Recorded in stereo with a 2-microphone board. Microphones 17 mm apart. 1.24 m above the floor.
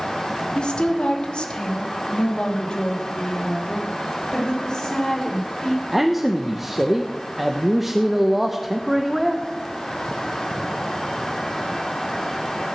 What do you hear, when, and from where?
0.6 s a woman speaking: 70° left (ahead or behind), 1.7 m; by 5.8 s 50° left (ahead or behind), 3.5 m
5.9 s a man speaking: 10° right (ahead or behind), 0.9 m